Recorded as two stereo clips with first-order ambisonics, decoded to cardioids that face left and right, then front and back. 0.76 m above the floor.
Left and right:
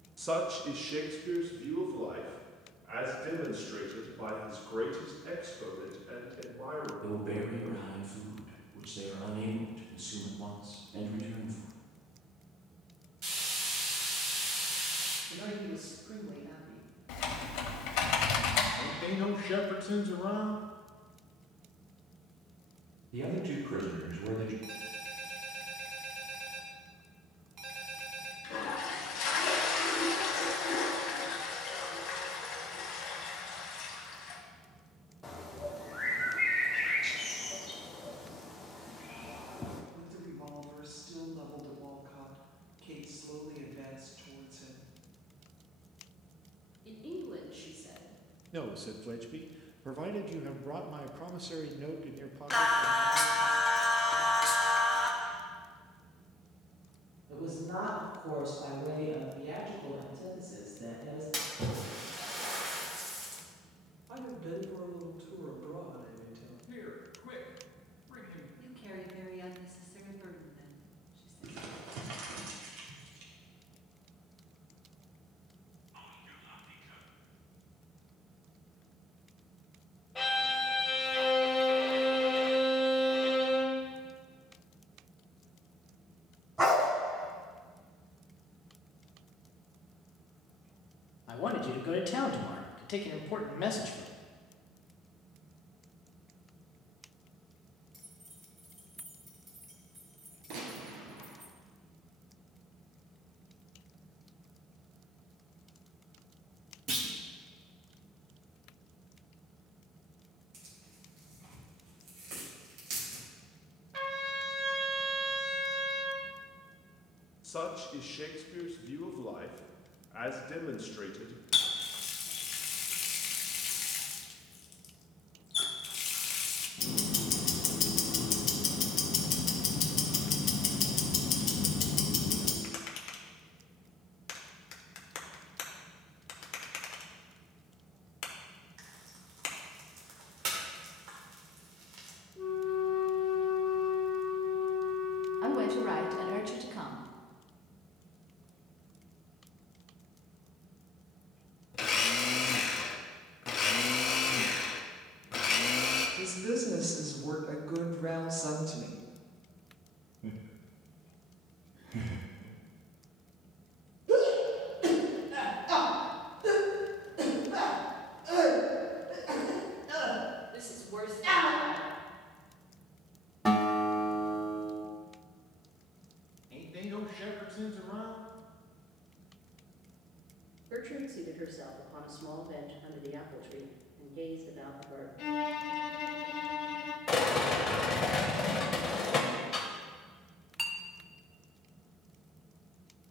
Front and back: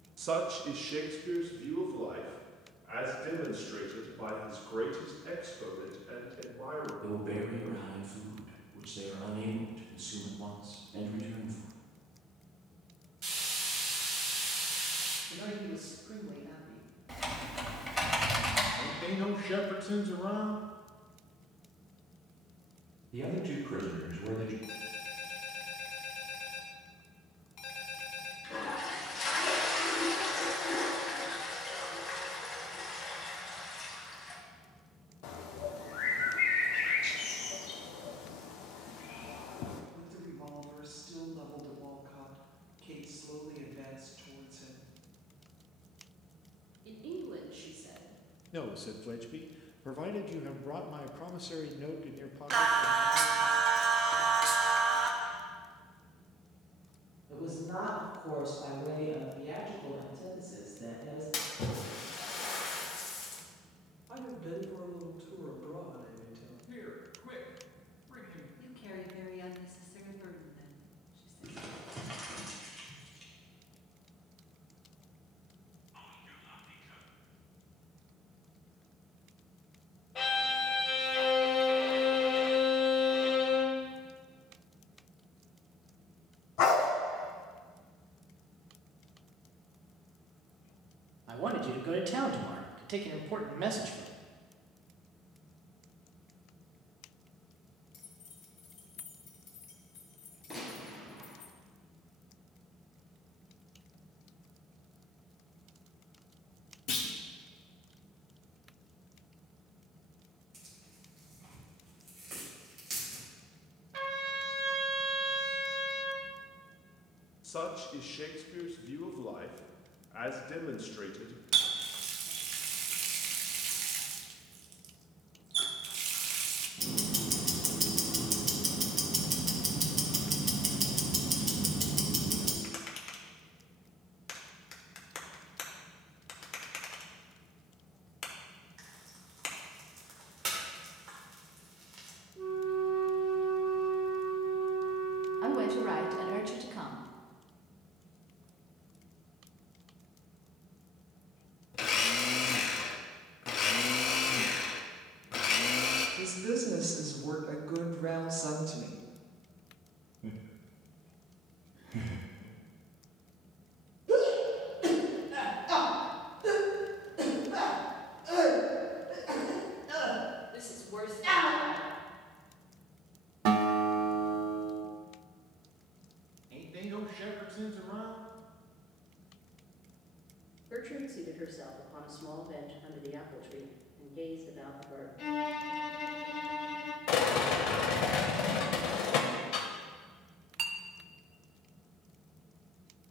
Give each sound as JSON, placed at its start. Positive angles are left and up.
{"t": 0.2, "sound": "a man speaking", "azimuth_deg": -165, "distance_m": 0.6}
{"t": 7.0, "sound": "a man speaking", "azimuth_deg": -130, "distance_m": 1.9}
{"t": 13.2, "sound": "frying", "azimuth_deg": -135, "distance_m": 2.5}
{"t": 15.3, "sound": "a man speaking", "azimuth_deg": -120, "distance_m": 1.8}
{"t": 17.1, "sound": "typing on a keyboard", "azimuth_deg": 90, "distance_m": 1.3}
{"t": 18.8, "sound": "a man speaking", "azimuth_deg": 70, "distance_m": 1.7}
{"t": 23.1, "sound": "a man speaking", "azimuth_deg": -115, "distance_m": 1.6}
{"t": 24.6, "sound": "a ringtone", "azimuth_deg": -40, "distance_m": 1.0}
{"t": 28.4, "sound": "a toilet flushing", "azimuth_deg": 60, "distance_m": 1.6}
{"t": 35.2, "sound": "a bird", "azimuth_deg": 10, "distance_m": 0.9}
{"t": 39.9, "sound": "a woman speaking", "azimuth_deg": -120, "distance_m": 1.8}
{"t": 46.9, "sound": "a woman speaking", "azimuth_deg": -175, "distance_m": 1.7}
{"t": 48.5, "sound": "a man speaking", "azimuth_deg": -40, "distance_m": 0.6}
{"t": 52.5, "sound": "singing", "azimuth_deg": 170, "distance_m": 0.7}
{"t": 57.3, "sound": "a woman speaking", "azimuth_deg": -110, "distance_m": 2.5}
{"t": 61.3, "sound": "a splash", "azimuth_deg": -25, "distance_m": 1.5}
{"t": 64.1, "sound": "a woman speaking", "azimuth_deg": -115, "distance_m": 3.0}
{"t": 66.7, "sound": "a man speaking", "azimuth_deg": 60, "distance_m": 1.6}
{"t": 68.6, "sound": "a woman speaking", "azimuth_deg": -15, "distance_m": 1.4}
{"t": 71.4, "sound": "crumpling", "azimuth_deg": -95, "distance_m": 1.3}
{"t": 75.9, "sound": "whispering", "azimuth_deg": -90, "distance_m": 1.8}
{"t": 80.2, "sound": "a violin", "azimuth_deg": 25, "distance_m": 0.5}
{"t": 86.6, "sound": "a dog barking", "azimuth_deg": -15, "distance_m": 2.5}
{"t": 91.3, "sound": "a man speaking", "azimuth_deg": 135, "distance_m": 1.1}
{"t": 97.9, "sound": "keys jangling", "azimuth_deg": -10, "distance_m": 2.5}
{"t": 100.5, "sound": "a gunshot", "azimuth_deg": -95, "distance_m": 1.8}
{"t": 106.9, "sound": "a clunk", "azimuth_deg": -35, "distance_m": 1.5}
{"t": 110.5, "sound": "tearing paper", "azimuth_deg": -115, "distance_m": 2.5}
{"t": 113.9, "sound": "a trumpet", "azimuth_deg": -150, "distance_m": 2.0}
{"t": 117.4, "sound": "a man speaking", "azimuth_deg": 30, "distance_m": 0.8}
{"t": 121.5, "sound": "a running tap", "azimuth_deg": 145, "distance_m": 0.6}
{"t": 126.8, "sound": "ticking", "azimuth_deg": 115, "distance_m": 0.9}
{"t": 132.6, "sound": "tapping", "azimuth_deg": 55, "distance_m": 1.0}
{"t": 138.8, "sound": "frying", "azimuth_deg": -120, "distance_m": 1.5}
{"t": 142.4, "sound": "a flute", "azimuth_deg": 165, "distance_m": 0.7}
{"t": 145.4, "sound": "a woman speaking", "azimuth_deg": -135, "distance_m": 1.1}
{"t": 151.7, "sound": "a blender", "azimuth_deg": 35, "distance_m": 0.6}
{"t": 156.2, "sound": "a woman speaking", "azimuth_deg": -150, "distance_m": 1.4}
{"t": 160.2, "sound": "laughter", "azimuth_deg": -135, "distance_m": 0.9}
{"t": 162.4, "sound": "laughter", "azimuth_deg": -40, "distance_m": 2.0}
{"t": 164.1, "sound": "a shout", "azimuth_deg": -125, "distance_m": 2.5}
{"t": 170.5, "sound": "a woman speaking", "azimuth_deg": -55, "distance_m": 2.0}
{"t": 173.4, "sound": "a guitar", "azimuth_deg": -170, "distance_m": 1.2}
{"t": 176.5, "sound": "a man speaking", "azimuth_deg": -175, "distance_m": 3.0}
{"t": 180.7, "sound": "a woman speaking", "azimuth_deg": -80, "distance_m": 2.0}
{"t": 185.2, "sound": "a violin", "azimuth_deg": 55, "distance_m": 0.8}
{"t": 187.1, "sound": "a rattle", "azimuth_deg": 20, "distance_m": 1.0}
{"t": 190.6, "sound": "a clink", "azimuth_deg": -170, "distance_m": 0.5}